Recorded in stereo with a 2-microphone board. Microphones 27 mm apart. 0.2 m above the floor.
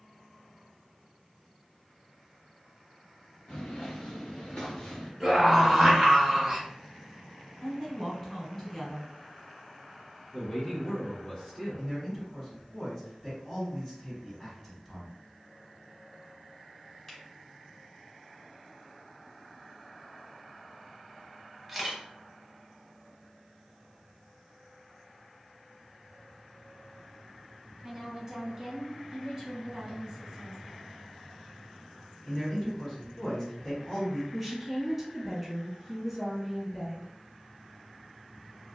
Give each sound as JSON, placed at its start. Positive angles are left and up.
{"t": 3.5, "sound": "footsteps", "side_deg": 45, "distance_m": 0.8}
{"t": 5.2, "sound": "a scream", "side_deg": 5, "distance_m": 1.7}
{"t": 7.6, "sound": "a woman speaking", "side_deg": 5, "distance_m": 1.2}
{"t": 10.3, "sound": "a man speaking", "side_deg": 15, "distance_m": 1.8}
{"t": 11.8, "sound": "a man speaking", "side_deg": 15, "distance_m": 1.3}
{"t": 17.1, "sound": "a finger snap", "side_deg": 20, "distance_m": 1.0}
{"t": 21.7, "sound": "a camera shutter", "side_deg": -10, "distance_m": 1.3}
{"t": 27.8, "sound": "a woman speaking", "side_deg": -20, "distance_m": 1.6}
{"t": 32.2, "sound": "a man speaking", "side_deg": 25, "distance_m": 1.4}
{"t": 34.3, "sound": "a woman speaking", "side_deg": -5, "distance_m": 1.4}